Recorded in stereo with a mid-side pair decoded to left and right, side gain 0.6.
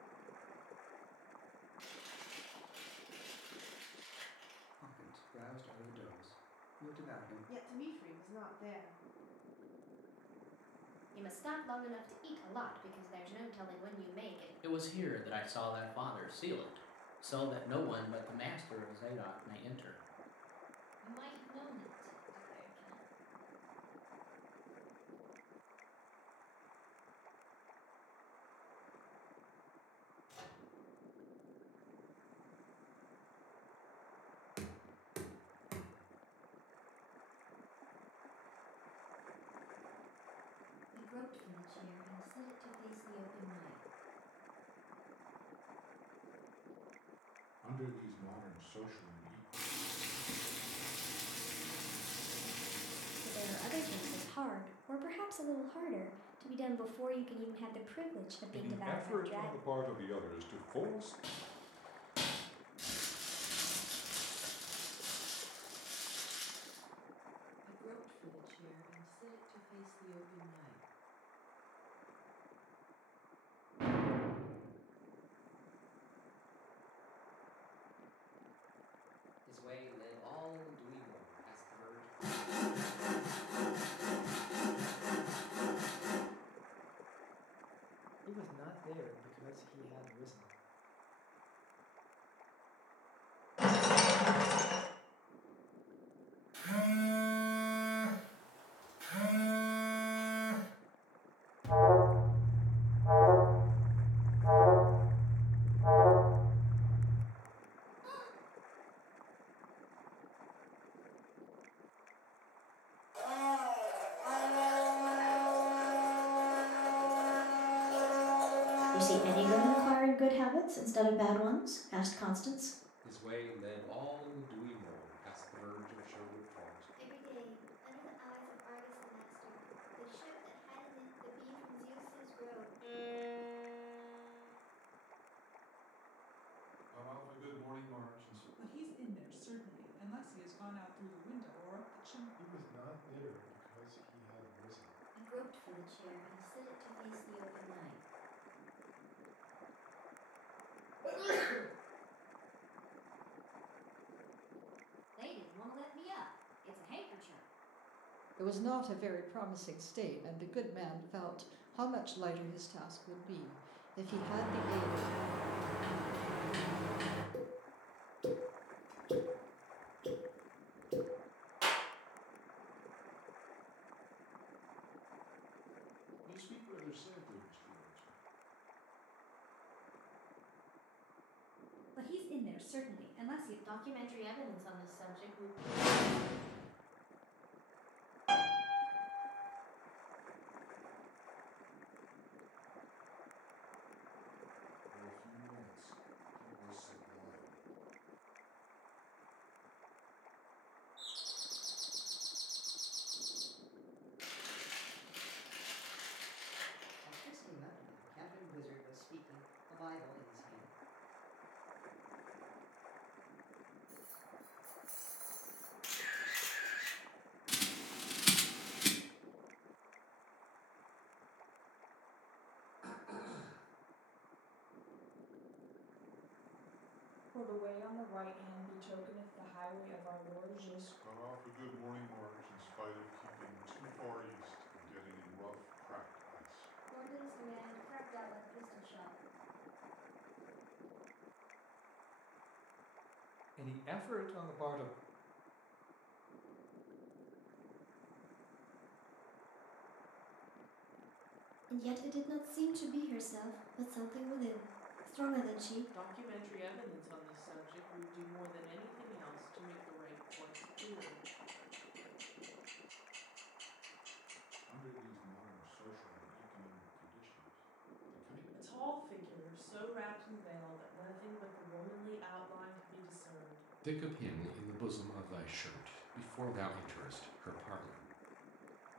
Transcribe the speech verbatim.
Hawkins browsed over the doors, looked about him. Yet Dmitri was not there. You must stop long enough to eat a lot, because there's no telling when you may get. It was here that I saw that father seal it, so that no one but the master of Zadok may enter. You might have known it, declared Kenneth. He groped from the chair and set it to face the open night. Under these modern social needs. But there are other things as hard, or perhaps a little harder, to be done before you can even have the privilege of being devoured by a dragon. The effort on the part of the others to force... He groped for the chair and set it to face the open night. His way led all the dweebo as the verge. He was not there because he had risen. You see anyone acquiring good habits instead of bad ones? Asked Constance. His way led all in Dweebo past the verge of Sherwood Falls. Every day, under the eyes of Argus the Master, the ship that had in it the bee from Zeus's grove. I'm out for good morning marches. But he's in there, certainly, unless he has gone out through the window or up the chimney. He was not there because he had risen. He groped for the chair and set it to face the open night. They didn't want to let me up. It's a handkerchief. It was not a very promising state, and the good man felt how much lighter his task would be if he had the aid. You speak rather simply, Mister Wilson. But he's in there, certainly, unless he... Documentary evidence on this subject would... For a few minutes, he was sublime. At fifteen left, Captain Wizard was speaking, a Bible in his hand. For the way on the right hand betokeneth the highway of our Lord Jesus. Got off a good morning march in spite of keeping too far east and getting in rough cracked ice. Gordon's command cracked out like pistol shot. Any effort on the part of... And yet it did not seem to be herself, but something within. Stronger than she. Documentary evidence on this subject would do more than anything else to make the right points clear. Under these modern social and economic conditions, becoming a tall figure so wrapped in veil that nothing but the womanly outline could be discerned. Stick a pin in the bosom of thy shirt before thou enterest her parlor.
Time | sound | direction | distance
1.8 | chewing | 20° right | 1.6 m
4.8 | a man speaking | 35° left | 1.1 m
7.5 | a woman speaking | 40° left | 0.8 m
11.1 | a woman speaking | 20° right | 1.6 m
14.6 | a man speaking | 70° left | 0.7 m
21.0 | a woman speaking | 30° right | 1.3 m
30.3 | a microwave | 25° left | 1.2 m
34.6 | knocking | 50° right | 0.6 m
41.0 | a woman speaking | 25° left | 1.4 m
47.6 | a man speaking | 35° right | 1.9 m
49.5 | boiling | straight ahead | 1.0 m
53.2 | a woman speaking | 30° right | 0.8 m
58.5 | a man speaking | 25° left | 0.7 m
61.2 | a rattle | 50° left | 1.1 m
62.8 | crumpling | 15° left | 1.0 m
67.7 | a woman speaking | 55° right | 1.9 m
73.8 | an explosion | 70° right | 1.0 m
79.5 | a man speaking | 35° left | 1.1 m
82.2 | sawing | 35° left | 0.6 m
88.3 | a man speaking | 30° left | 0.8 m
93.6 | a rattle | 25° left | 0.6 m
96.5 | a phone buzzing | 70° right | 1.9 m
101.6 | an alarm | 5° left | 1.1 m
108.0 | a squeak | 55° right | 1.4 m
113.1 | a blender | 10° right | 1.8 m
118.9 | a woman speaking | 10° right | 1.4 m
123.0 | a man speaking | 35° right | 0.9 m
127.0 | a woman speaking | 15° right | 1.7 m
132.8 | a violin | 35° left | 1.0 m
136.9 | a man speaking | 70° right | 1.8 m
138.6 | a woman speaking | 25° right | 1.5 m
142.4 | a man speaking | 70° right | 1.7 m
145.2 | a woman speaking | 55° right | 1.5 m
151.0 | a sneeze | 20° right | 1.5 m
155.2 | a woman speaking | 35° right | 1.6 m
158.4 | a woman speaking | 60° right | 0.5 m
164.1 | a sliding door | 15° right | 0.8 m
167.3 | a pop | 20° right | 1.7 m
171.6 | a clap | 55° right | 1.8 m
176.3 | a man speaking | 45° left | 1.0 m
182.0 | a woman speaking | 45° right | 0.6 m
183.7 | a woman speaking | 45° right | 2 m
185.6 | a whoosh | 50° left | 0.5 m
188.3 | a piano | 55° right | 1.3 m
194.9 | a man speaking | 70° right | 2 m
201.0 | a doorbell | 25° right | 1.4 m
204.2 | chewing | 45° left | 1.1 m
207.0 | a man speaking | 45° right | 1.6 m
213.9 | keys jangling | 70° right | 1.8 m
215.8 | a camera shutter | 45° left | 1.2 m
217.5 | a bird | 5° left | 0.5 m
222.8 | throat clearing | 25° right | 1.6 m
227.3 | a woman speaking | 55° right | 0.8 m
231.0 | a man speaking | 5° right | 1.7 m
236.9 | a woman speaking | 40° right | 1.1 m
243.6 | a man speaking | straight ahead | 0.8 m
251.7 | a woman speaking | 60° right | 0.9 m
255.9 | a woman speaking | 5° left | 1.2 m
260.3 | ticking | 70° right | 1.6 m
264.7 | a man speaking | 25° right | 1.5 m
268.5 | a woman speaking | 70° right | 1.3 m
273.8 | a man speaking | 45° right | 0.8 m